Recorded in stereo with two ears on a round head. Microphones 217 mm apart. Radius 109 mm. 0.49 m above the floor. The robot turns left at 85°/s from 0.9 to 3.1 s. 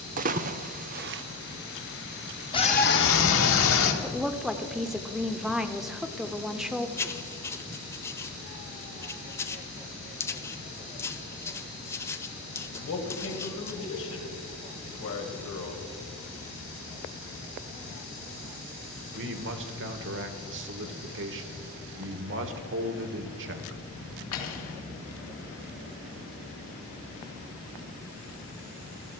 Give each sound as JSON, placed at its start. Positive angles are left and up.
{"t": 0.2, "sound": "a splash", "side_deg": -35, "distance_m": 0.6}
{"t": 2.5, "sound": "a scream", "azimuth_deg": 160, "distance_m": 2.5}
{"t": 4.0, "sound": "a woman speaking", "side_deg": 0, "distance_m": 0.9}
{"t": 7.0, "sound": "writing", "side_deg": 10, "distance_m": 0.7}
{"t": 12.8, "sound": "a man speaking", "side_deg": 60, "distance_m": 3.0}
{"t": 19.1, "sound": "a man speaking", "side_deg": -55, "distance_m": 1.5}
{"t": 24.3, "sound": "cutlery clinking", "side_deg": 80, "distance_m": 3.0}